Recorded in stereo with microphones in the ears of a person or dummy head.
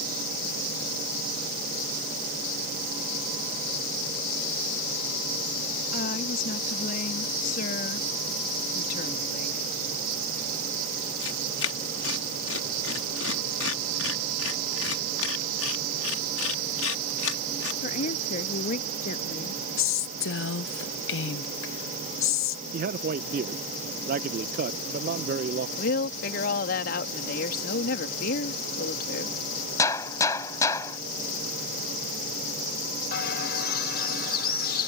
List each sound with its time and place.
5.9 s a woman speaking: 55° left (ahead or behind)
11.2 s tearing paper: 80° left
17.8 s a woman speaking: 45° left (ahead or behind)
19.8 s a woman speaking: 75° left (ahead or behind)
22.7 s a man speaking: 40° right (ahead or behind)
25.8 s a woman speaking: 55° left (ahead or behind)
29.8 s a gunshot: 25° left (ahead or behind)
33.1 s a bird: 50° left (ahead or behind)